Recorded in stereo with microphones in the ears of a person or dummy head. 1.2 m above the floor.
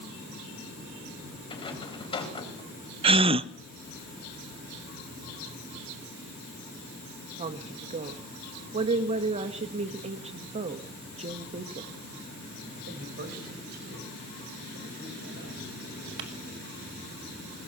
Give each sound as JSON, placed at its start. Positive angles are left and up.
{"t": 1.5, "sound": "a rattle", "side_deg": 30, "distance_m": 3.5}
{"t": 3.0, "sound": "a gasp", "side_deg": -25, "distance_m": 0.6}
{"t": 7.4, "sound": "a woman speaking", "side_deg": -30, "distance_m": 1.3}
{"t": 12.9, "sound": "a man speaking", "side_deg": -50, "distance_m": 5.0}
{"t": 16.2, "sound": "crumpling", "side_deg": -70, "distance_m": 2.5}